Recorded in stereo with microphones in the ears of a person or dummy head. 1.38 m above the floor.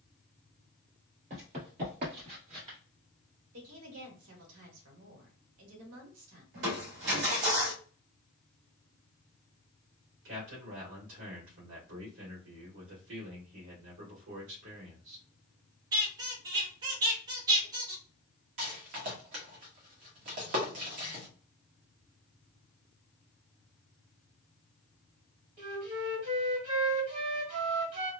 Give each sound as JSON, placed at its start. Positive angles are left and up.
{"t": 1.3, "sound": "running footsteps", "side_deg": -45, "distance_m": 1.8}
{"t": 3.5, "sound": "a woman speaking", "side_deg": -80, "distance_m": 1.5}
{"t": 6.5, "sound": "crushing", "side_deg": -55, "distance_m": 1.7}
{"t": 10.2, "sound": "a man speaking", "side_deg": -70, "distance_m": 1.4}
{"t": 15.9, "sound": "a squeak", "side_deg": -25, "distance_m": 0.8}
{"t": 18.6, "sound": "a rattle", "side_deg": -35, "distance_m": 0.9}
{"t": 25.6, "sound": "a flute", "side_deg": -40, "distance_m": 1.7}